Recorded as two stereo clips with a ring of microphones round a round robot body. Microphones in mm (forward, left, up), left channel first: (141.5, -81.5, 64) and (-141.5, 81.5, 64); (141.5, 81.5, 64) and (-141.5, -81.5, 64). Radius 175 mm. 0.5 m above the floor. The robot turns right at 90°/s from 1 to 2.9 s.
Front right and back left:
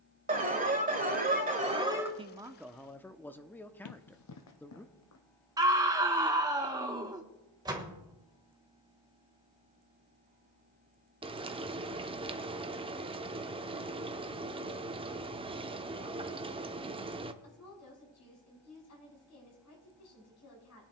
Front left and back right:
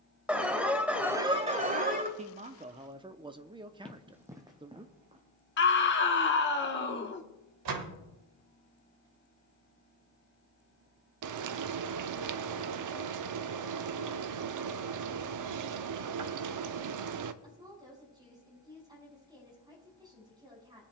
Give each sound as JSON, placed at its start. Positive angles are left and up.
{"t": 0.3, "sound": "an alarm", "azimuth_deg": 130, "distance_m": 1.6}
{"t": 2.2, "sound": "a man speaking", "azimuth_deg": -170, "distance_m": 0.6}
{"t": 3.9, "sound": "running footsteps", "azimuth_deg": -55, "distance_m": 0.8}
{"t": 5.6, "sound": "a scream", "azimuth_deg": 75, "distance_m": 1.0}
{"t": 7.7, "sound": "a door slam", "azimuth_deg": -130, "distance_m": 1.5}
{"t": 11.2, "sound": "frying", "azimuth_deg": -140, "distance_m": 0.6}
{"t": 17.4, "sound": "a woman speaking", "azimuth_deg": -70, "distance_m": 6.0}